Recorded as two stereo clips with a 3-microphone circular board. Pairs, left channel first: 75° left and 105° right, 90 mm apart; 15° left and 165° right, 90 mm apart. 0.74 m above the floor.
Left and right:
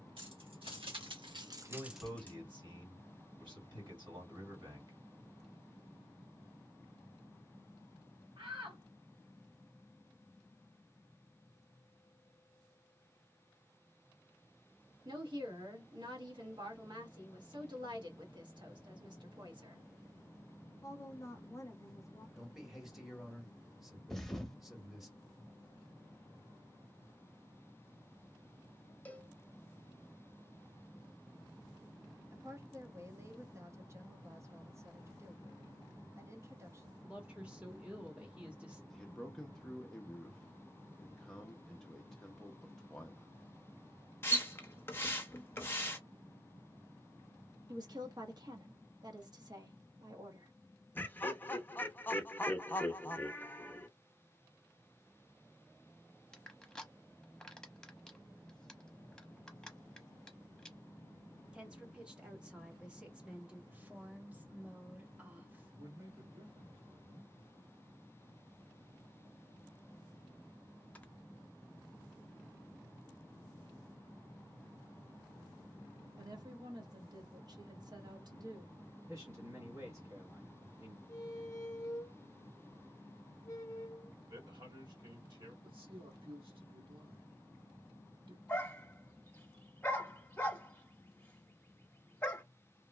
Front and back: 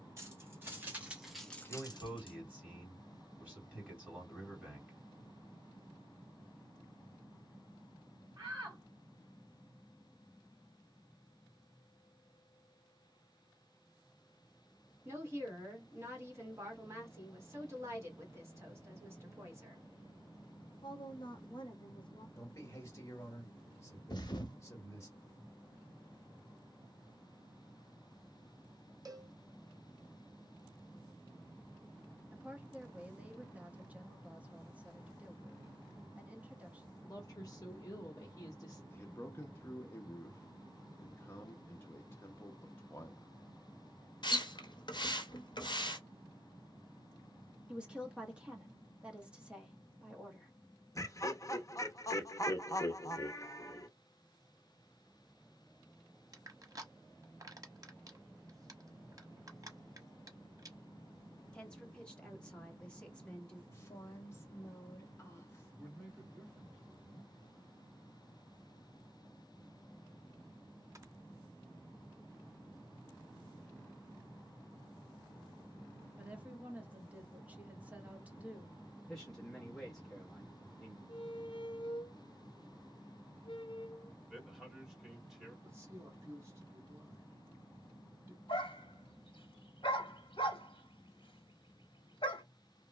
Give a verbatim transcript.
The only foes he had seen were some pickets along the riverbank. No hearer, not even Bartle Massey, was so delighted with this toast as Mister Poyser. Although not one of them was walking. Don't be hasty, Your Honor, said, said Miss. A part of their way lay with that of General Boswell and Senator Gilbert. An introduction. Loved her so ill that he is dis- He had broken through a roof and come into a temple of twilight. He was killed by the cannon, that is to say, by order. Tents were pitched outside with six men do forms mode off. Would make a difference. But every one of them did what she had set out to do. Efficient in many ways, Caroline. Then the hunters came tearing. Let's see how it feels to be blind.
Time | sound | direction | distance
0.2 | keys jangling | 110° right | 1.8 m
1.7 | a man speaking | 90° right | 2 m
8.4 | a shout | 125° right | 1.7 m
15.1 | a woman speaking | 110° right | 1.4 m
20.8 | a woman speaking | 25° left | 0.9 m
22.4 | a man speaking | 20° right | 1.3 m
24.1 | a thud | 10° right | 0.7 m
29.1 | a cowbell | 145° left | 0.6 m
32.3 | a woman speaking | 105° right | 0.6 m
37.0 | a woman speaking | 35° right | 0.9 m
38.9 | a man speaking | 5° right | 0.5 m
44.2 | a splash | 15° left | 0.7 m
47.7 | a woman speaking | 90° right | 0.9 m
51.0 | laughter | 25° left | 0.6 m
56.3 | crushing | 155° left | 0.7 m
61.5 | a woman speaking | 45° right | 1.0 m
63.7 | a woman speaking | 40° right | 0.8 m
65.8 | a man speaking | 85° right | 1.5 m
71.0 | snoring | 145° left | 0.6 m
76.2 | a woman speaking | 100° right | 0.9 m
79.1 | a man speaking | 70° right | 0.8 m
81.1 | a squeak | 25° left | 0.5 m
84.3 | a man speaking | 80° right | 1.4 m
85.6 | a man speaking | 110° right | 1.6 m
88.5 | a dog barking | 5° left | 1.0 m